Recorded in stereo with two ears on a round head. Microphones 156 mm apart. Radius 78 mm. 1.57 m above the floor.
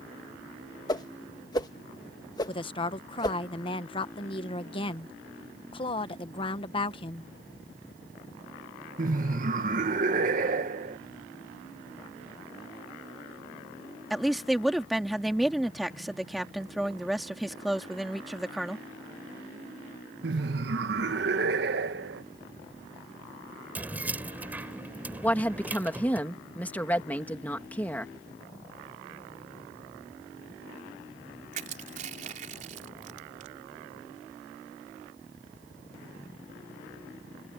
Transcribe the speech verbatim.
With a startled cry, the man dropped the needler again, clawed at the ground about him. At least they would have been had they made an attack, said the captain, throwing the rest of his clothes within reach of the colonel. What had become of him, Mister Redmayne did not care.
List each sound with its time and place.
0.9 s a whoosh: 25° left (ahead or behind)
2.5 s a woman speaking: 30° left (ahead or behind)
9.0 s laughter: 45° right (ahead or behind)
14.1 s a woman speaking: centre (ahead or behind)
20.2 s laughter: 65° right (ahead or behind)
23.8 s keys jangling: 10° right (ahead or behind)
25.2 s a woman speaking: 10° left (ahead or behind)
31.5 s crushing: 50° right (ahead or behind)